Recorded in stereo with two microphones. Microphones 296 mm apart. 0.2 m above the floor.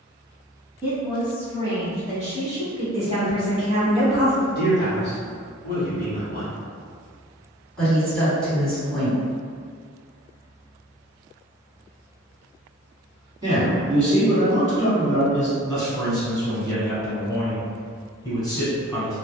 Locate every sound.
0.8 s a woman speaking: 5° right (ahead or behind), 1.1 m; by 2.8 s 40° left (ahead or behind), 1.3 m
2.9 s a woman speaking: 20° right (ahead or behind), 1.0 m
4.5 s a man speaking: 35° left (ahead or behind), 1.2 m
7.8 s a woman speaking: 5° left (ahead or behind), 1.9 m
13.4 s a man speaking: 15° right (ahead or behind), 1.8 m
15.7 s a man speaking: 15° left (ahead or behind), 1.2 m